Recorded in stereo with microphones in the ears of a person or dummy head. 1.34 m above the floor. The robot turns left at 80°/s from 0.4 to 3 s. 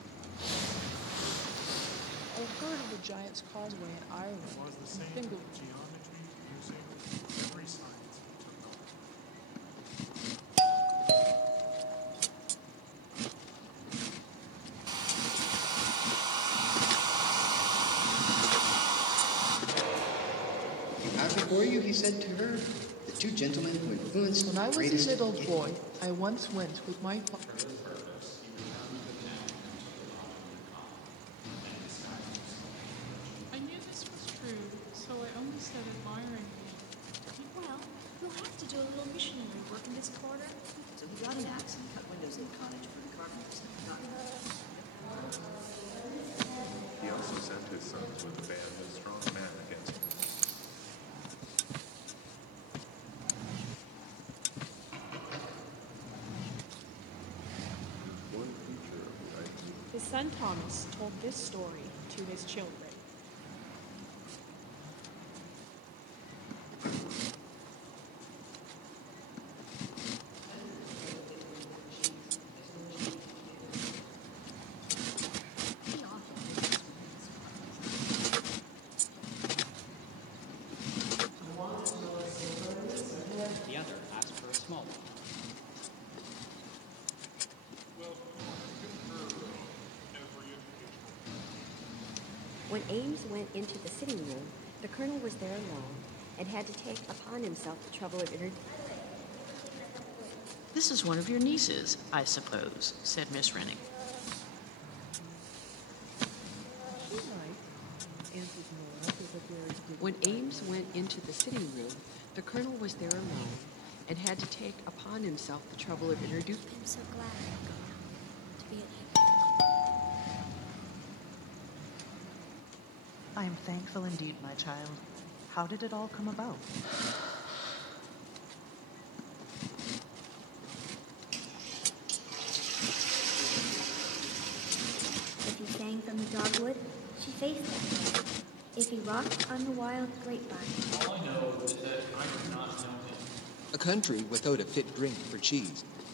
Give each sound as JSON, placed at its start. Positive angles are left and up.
{"t": 0.4, "sound": "footsteps", "side_deg": 25, "distance_m": 3.0}
{"t": 2.3, "sound": "a woman speaking", "azimuth_deg": 30, "distance_m": 0.6}
{"t": 4.4, "sound": "a man speaking", "side_deg": 70, "distance_m": 1.6}
{"t": 10.6, "sound": "a doorbell", "side_deg": -35, "distance_m": 0.7}
{"t": 14.9, "sound": "a hair dryer", "side_deg": -20, "distance_m": 1.1}
{"t": 19.7, "sound": "a drill", "side_deg": -55, "distance_m": 8.5}
{"t": 21.0, "sound": "a man speaking", "side_deg": 45, "distance_m": 2.5}
{"t": 24.5, "sound": "a woman speaking", "side_deg": -15, "distance_m": 1.1}
{"t": 27.5, "sound": "a man speaking", "side_deg": -60, "distance_m": 7.0}
{"t": 33.5, "sound": "a woman speaking", "side_deg": -75, "distance_m": 1.7}
{"t": 37.5, "sound": "a woman speaking", "side_deg": -60, "distance_m": 1.4}
{"t": 41.0, "sound": "a man speaking", "side_deg": 70, "distance_m": 2.0}
{"t": 44.9, "sound": "a woman speaking", "side_deg": -45, "distance_m": 9.0}
{"t": 47.0, "sound": "a man speaking", "side_deg": 65, "distance_m": 2.5}
{"t": 50.0, "sound": "a dropped coin", "side_deg": -45, "distance_m": 3.5}
{"t": 54.9, "sound": "knocking", "side_deg": -15, "distance_m": 9.0}
{"t": 58.0, "sound": "a man speaking", "side_deg": -65, "distance_m": 1.1}
{"t": 59.9, "sound": "a woman speaking", "side_deg": -30, "distance_m": 0.9}
{"t": 66.8, "sound": "an explosion", "side_deg": 45, "distance_m": 0.7}
{"t": 70.3, "sound": "a man speaking", "side_deg": 25, "distance_m": 7.0}
{"t": 75.9, "sound": "a woman speaking", "side_deg": 80, "distance_m": 1.1}
{"t": 81.4, "sound": "a woman speaking", "side_deg": -35, "distance_m": 9.5}
{"t": 83.7, "sound": "a man speaking", "side_deg": 40, "distance_m": 1.4}
{"t": 88.0, "sound": "a man speaking", "side_deg": 5, "distance_m": 3.5}
{"t": 92.7, "sound": "a woman speaking", "side_deg": -5, "distance_m": 0.9}
{"t": 98.6, "sound": "a woman speaking", "side_deg": 30, "distance_m": 6.5}
{"t": 100.8, "sound": "a woman speaking", "side_deg": 75, "distance_m": 0.6}
{"t": 107.0, "sound": "a woman speaking", "side_deg": -40, "distance_m": 0.8}
{"t": 110.0, "sound": "a woman speaking", "side_deg": 55, "distance_m": 0.6}
{"t": 116.7, "sound": "a woman speaking", "side_deg": -75, "distance_m": 0.7}
{"t": 119.2, "sound": "a doorbell", "side_deg": 55, "distance_m": 0.8}
{"t": 123.4, "sound": "a woman speaking", "side_deg": 15, "distance_m": 0.5}
{"t": 126.8, "sound": "breathing", "side_deg": 35, "distance_m": 7.0}
{"t": 131.3, "sound": "a toilet flushing", "side_deg": -35, "distance_m": 1.9}
{"t": 135.4, "sound": "a woman speaking", "side_deg": -5, "distance_m": 1.7}
{"t": 140.9, "sound": "a man speaking", "side_deg": -40, "distance_m": 6.0}
{"t": 143.7, "sound": "a man speaking", "side_deg": 25, "distance_m": 0.5}